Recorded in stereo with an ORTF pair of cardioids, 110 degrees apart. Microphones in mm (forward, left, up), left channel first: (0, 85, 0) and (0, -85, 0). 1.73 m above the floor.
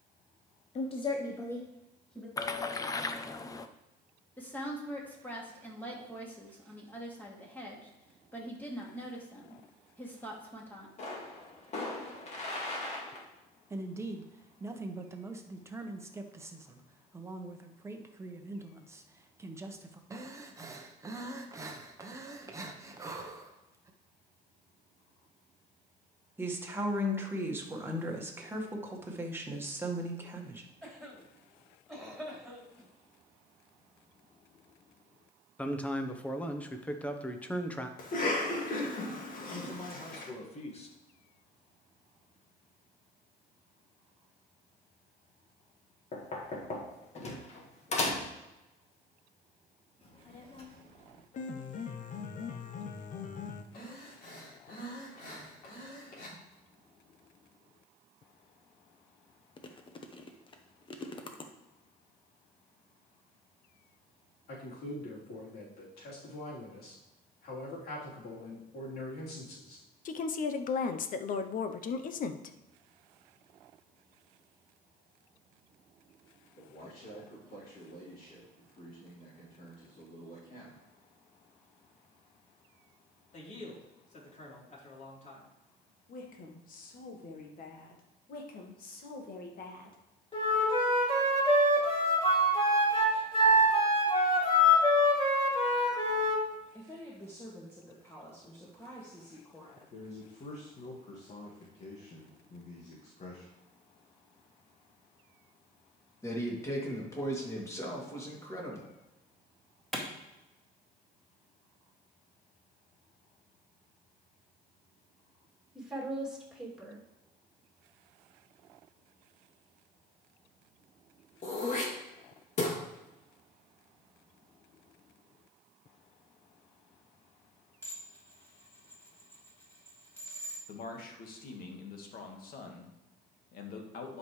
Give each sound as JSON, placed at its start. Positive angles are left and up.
{"t": 0.8, "sound": "a woman speaking", "azimuth_deg": 40, "distance_m": 0.9}
{"t": 2.4, "sound": "a splash", "azimuth_deg": 20, "distance_m": 0.6}
{"t": 4.4, "sound": "a woman speaking", "azimuth_deg": 10, "distance_m": 2.5}
{"t": 11.0, "sound": "a pop", "azimuth_deg": 40, "distance_m": 2.0}
{"t": 13.7, "sound": "a man speaking", "azimuth_deg": -15, "distance_m": 1.2}
{"t": 20.1, "sound": "breathing", "azimuth_deg": -20, "distance_m": 1.1}
{"t": 26.4, "sound": "a woman speaking", "azimuth_deg": -15, "distance_m": 1.8}
{"t": 30.8, "sound": "a cough", "azimuth_deg": 0, "distance_m": 4.5}
{"t": 35.6, "sound": "a man speaking", "azimuth_deg": 10, "distance_m": 1.0}
{"t": 38.0, "sound": "a cough", "azimuth_deg": 55, "distance_m": 2.5}
{"t": 39.5, "sound": "a man speaking", "azimuth_deg": 35, "distance_m": 2.0}
{"t": 46.1, "sound": "knocking", "azimuth_deg": 40, "distance_m": 1.7}
{"t": 50.0, "sound": "a child speaking", "azimuth_deg": 35, "distance_m": 2.5}
{"t": 51.3, "sound": "a piano", "azimuth_deg": 50, "distance_m": 0.8}
{"t": 53.7, "sound": "breathing", "azimuth_deg": 60, "distance_m": 3.0}
{"t": 59.6, "sound": "chewing", "azimuth_deg": 30, "distance_m": 1.1}
{"t": 64.5, "sound": "a man speaking", "azimuth_deg": 70, "distance_m": 3.5}
{"t": 70.0, "sound": "a woman speaking", "azimuth_deg": 55, "distance_m": 0.8}
{"t": 76.6, "sound": "a man speaking", "azimuth_deg": 50, "distance_m": 4.5}
{"t": 83.3, "sound": "a man speaking", "azimuth_deg": 45, "distance_m": 4.0}
{"t": 86.1, "sound": "a woman speaking", "azimuth_deg": 55, "distance_m": 1.5}
{"t": 88.3, "sound": "a woman speaking", "azimuth_deg": 60, "distance_m": 1.9}
{"t": 90.3, "sound": "a flute", "azimuth_deg": 35, "distance_m": 3.0}
{"t": 96.7, "sound": "a woman speaking", "azimuth_deg": 15, "distance_m": 2.0}
{"t": 99.9, "sound": "a man speaking", "azimuth_deg": 40, "distance_m": 1.9}
{"t": 106.2, "sound": "a man speaking", "azimuth_deg": 15, "distance_m": 3.0}
{"t": 109.9, "sound": "a clap", "azimuth_deg": 0, "distance_m": 2.5}
{"t": 115.8, "sound": "a woman speaking", "azimuth_deg": -5, "distance_m": 3.0}
{"t": 121.4, "sound": "throat clearing", "azimuth_deg": 45, "distance_m": 2.0}
{"t": 127.8, "sound": "dishes clattering", "azimuth_deg": 15, "distance_m": 3.0}
{"t": 130.7, "sound": "a man speaking", "azimuth_deg": 60, "distance_m": 1.8}